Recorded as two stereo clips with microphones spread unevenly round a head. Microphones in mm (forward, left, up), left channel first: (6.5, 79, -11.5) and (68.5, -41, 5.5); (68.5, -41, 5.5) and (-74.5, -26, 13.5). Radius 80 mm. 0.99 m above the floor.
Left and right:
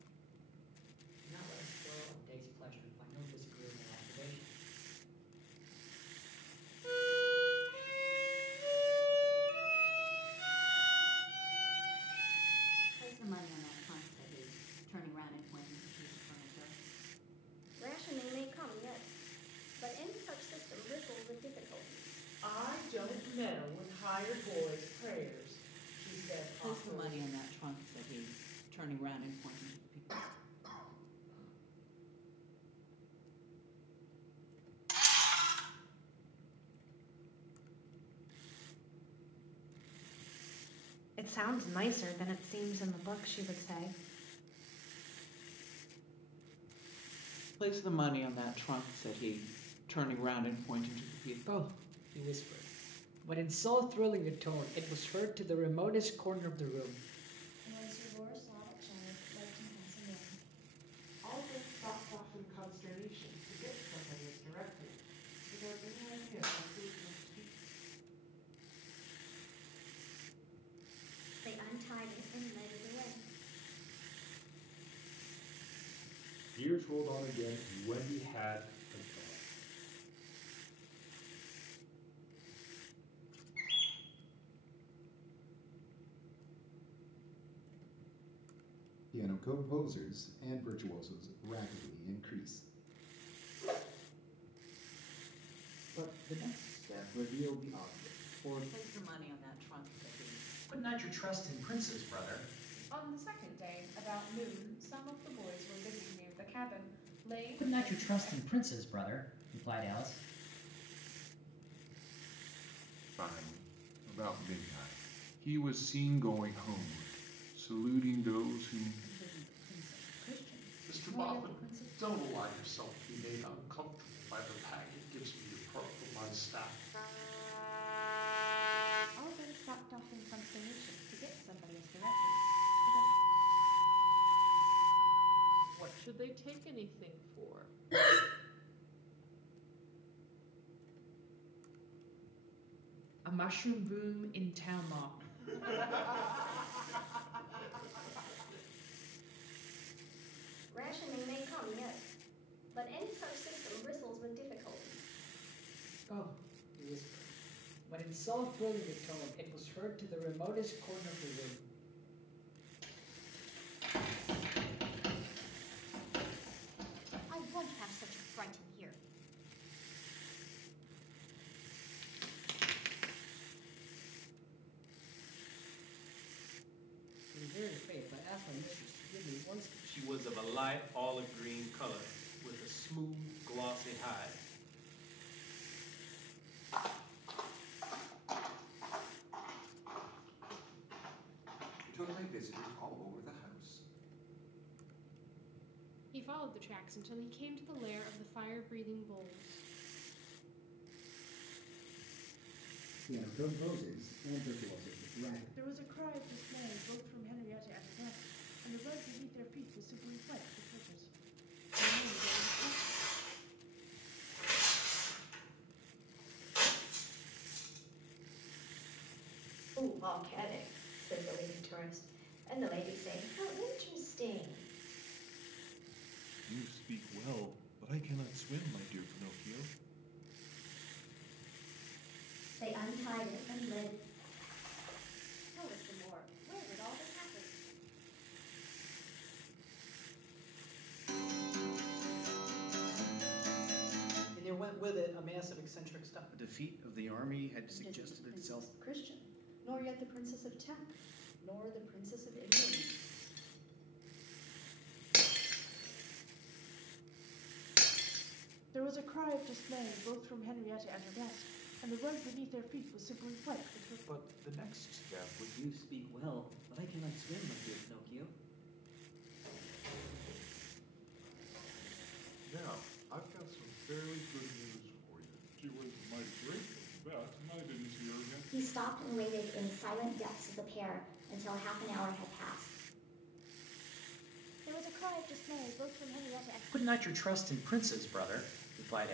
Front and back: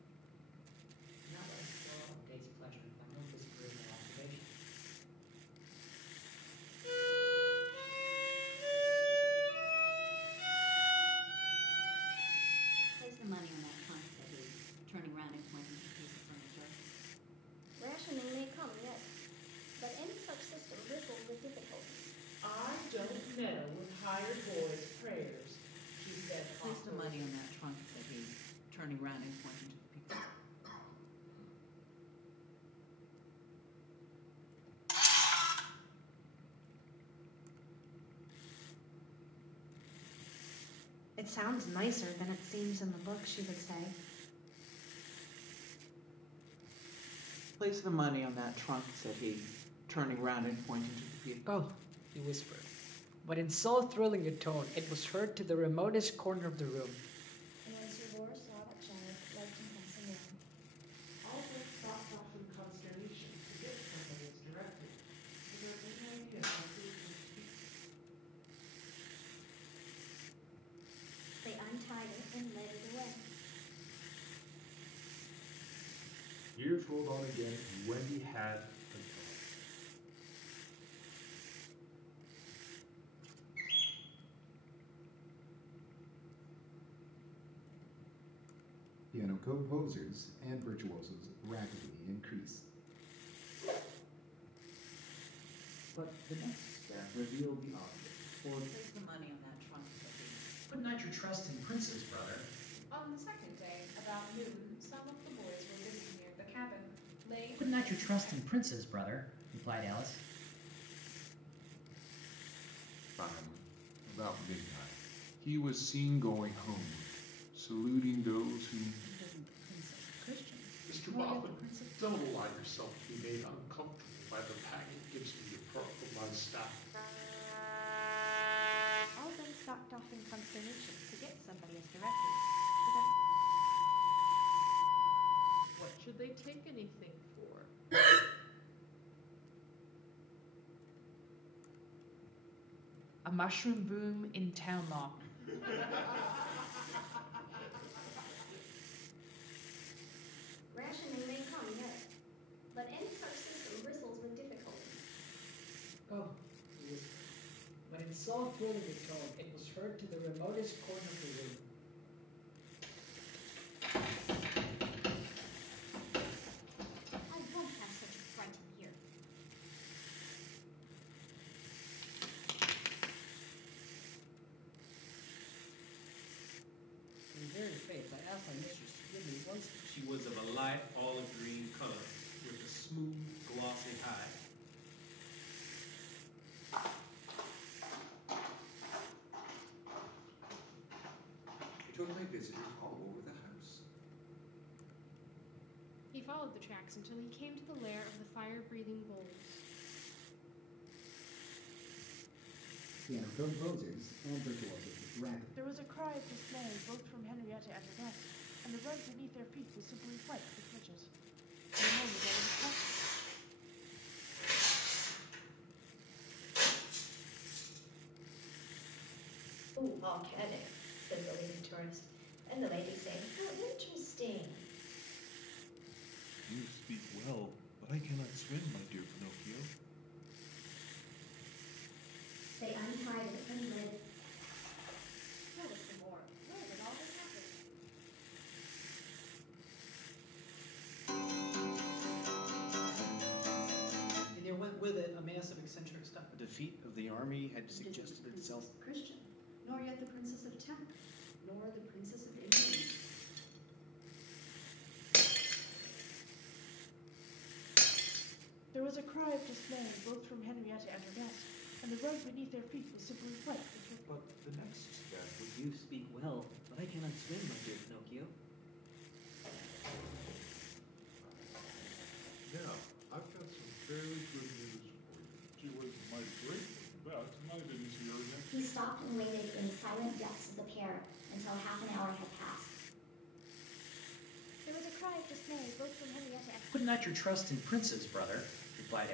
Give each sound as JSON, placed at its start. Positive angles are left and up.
{"t": 1.2, "sound": "a man speaking", "azimuth_deg": 5, "distance_m": 3.5}
{"t": 6.8, "sound": "a violin", "azimuth_deg": 5, "distance_m": 4.0}
{"t": 13.0, "sound": "a woman speaking", "azimuth_deg": 165, "distance_m": 0.9}
{"t": 17.8, "sound": "a woman speaking", "azimuth_deg": -170, "distance_m": 0.8}
{"t": 22.4, "sound": "a woman speaking", "azimuth_deg": -20, "distance_m": 3.0}
{"t": 26.6, "sound": "a woman speaking", "azimuth_deg": -20, "distance_m": 1.1}
{"t": 30.1, "sound": "a cough", "azimuth_deg": -5, "distance_m": 3.5}
{"t": 34.9, "sound": "a camera shutter", "azimuth_deg": -65, "distance_m": 1.5}
{"t": 41.2, "sound": "a woman speaking", "azimuth_deg": 55, "distance_m": 0.9}
{"t": 47.6, "sound": "a woman speaking", "azimuth_deg": 110, "distance_m": 0.6}
{"t": 51.5, "sound": "a man speaking", "azimuth_deg": -100, "distance_m": 0.6}
{"t": 57.6, "sound": "a woman speaking", "azimuth_deg": -35, "distance_m": 2.0}
{"t": 61.2, "sound": "a woman speaking", "azimuth_deg": 25, "distance_m": 3.5}
{"t": 66.4, "sound": "a clap", "azimuth_deg": 10, "distance_m": 2.0}
{"t": 71.4, "sound": "a woman speaking", "azimuth_deg": -55, "distance_m": 1.8}
{"t": 76.6, "sound": "a man speaking", "azimuth_deg": 100, "distance_m": 0.9}
{"t": 83.6, "sound": "a bird", "azimuth_deg": 40, "distance_m": 1.7}
{"t": 89.1, "sound": "a man speaking", "azimuth_deg": 100, "distance_m": 1.0}
{"t": 93.6, "sound": "a whoosh", "azimuth_deg": 40, "distance_m": 1.4}
{"t": 96.0, "sound": "a man speaking", "azimuth_deg": -20, "distance_m": 1.5}
{"t": 98.7, "sound": "a woman speaking", "azimuth_deg": 25, "distance_m": 1.8}
{"t": 100.7, "sound": "a man speaking", "azimuth_deg": 20, "distance_m": 3.0}
{"t": 102.9, "sound": "a woman speaking", "azimuth_deg": 10, "distance_m": 4.0}
{"t": 107.6, "sound": "a man speaking", "azimuth_deg": 145, "distance_m": 0.9}
{"t": 113.2, "sound": "a man speaking", "azimuth_deg": 5, "distance_m": 0.7}
{"t": 119.0, "sound": "a woman speaking", "azimuth_deg": 180, "distance_m": 0.6}
{"t": 120.9, "sound": "a man speaking", "azimuth_deg": 0, "distance_m": 2.5}
{"t": 126.9, "sound": "a trumpet", "azimuth_deg": 145, "distance_m": 0.5}
{"t": 129.2, "sound": "a woman speaking", "azimuth_deg": -65, "distance_m": 0.6}
{"t": 132.0, "sound": "a flute", "azimuth_deg": 65, "distance_m": 1.1}
{"t": 135.8, "sound": "a woman speaking", "azimuth_deg": -10, "distance_m": 0.8}
{"t": 137.9, "sound": "breathing", "azimuth_deg": 155, "distance_m": 0.8}
{"t": 143.2, "sound": "a woman speaking", "azimuth_deg": -90, "distance_m": 1.0}
{"t": 145.2, "sound": "laughter", "azimuth_deg": 10, "distance_m": 1.3}
{"t": 150.7, "sound": "a woman speaking", "azimuth_deg": 20, "distance_m": 2.5}
{"t": 156.1, "sound": "a man speaking", "azimuth_deg": 25, "distance_m": 4.0}
{"t": 162.8, "sound": "a rattle", "azimuth_deg": -10, "distance_m": 2.5}
{"t": 167.3, "sound": "a woman speaking", "azimuth_deg": 25, "distance_m": 1.1}
{"t": 172.0, "sound": "a crack", "azimuth_deg": -75, "distance_m": 0.9}
{"t": 177.3, "sound": "a man speaking", "azimuth_deg": -35, "distance_m": 0.8}
{"t": 179.9, "sound": "a man speaking", "azimuth_deg": 20, "distance_m": 1.5}
{"t": 186.7, "sound": "footsteps", "azimuth_deg": 30, "distance_m": 1.3}
{"t": 191.9, "sound": "a man speaking", "azimuth_deg": -5, "distance_m": 3.0}
{"t": 196.1, "sound": "a woman speaking", "azimuth_deg": -20, "distance_m": 0.8}
{"t": 203.1, "sound": "a man speaking", "azimuth_deg": -85, "distance_m": 1.7}
{"t": 205.6, "sound": "a woman speaking", "azimuth_deg": -100, "distance_m": 0.8}
{"t": 211.7, "sound": "tearing paper", "azimuth_deg": 15, "distance_m": 3.5}
{"t": 216.8, "sound": "cutlery clinking", "azimuth_deg": 10, "distance_m": 1.6}
{"t": 219.8, "sound": "a woman speaking", "azimuth_deg": 15, "distance_m": 3.5}
{"t": 226.5, "sound": "a man speaking", "azimuth_deg": -30, "distance_m": 0.6}
{"t": 232.6, "sound": "a woman speaking", "azimuth_deg": 30, "distance_m": 1.9}
{"t": 234.0, "sound": "a splash", "azimuth_deg": 5, "distance_m": 2.5}
{"t": 235.5, "sound": "a woman speaking", "azimuth_deg": 30, "distance_m": 3.0}
{"t": 241.1, "sound": "a guitar", "azimuth_deg": -45, "distance_m": 1.2}
{"t": 244.3, "sound": "a man speaking", "azimuth_deg": 5, "distance_m": 3.0}
{"t": 246.3, "sound": "a man speaking", "azimuth_deg": -50, "distance_m": 0.8}
{"t": 247.7, "sound": "a woman speaking", "azimuth_deg": 0, "distance_m": 3.5}
{"t": 252.5, "sound": "breaking glass", "azimuth_deg": -70, "distance_m": 1.0}
{"t": 258.7, "sound": "a woman speaking", "azimuth_deg": -5, "distance_m": 0.9}
{"t": 264.1, "sound": "a man speaking", "azimuth_deg": 30, "distance_m": 1.1}
{"t": 265.6, "sound": "a man speaking", "azimuth_deg": -5, "distance_m": 1.7}
{"t": 269.4, "sound": "a sliding door", "azimuth_deg": -70, "distance_m": 1.8}
{"t": 272.5, "sound": "a man speaking", "azimuth_deg": 5, "distance_m": 1.3}
{"t": 275.6, "sound": "a man speaking", "azimuth_deg": -35, "distance_m": 1.1}
{"t": 278.5, "sound": "a woman speaking", "azimuth_deg": 30, "distance_m": 3.5}
{"t": 284.7, "sound": "a woman speaking", "azimuth_deg": -5, "distance_m": 0.6}
{"t": 286.7, "sound": "a man speaking", "azimuth_deg": 5, "distance_m": 1.0}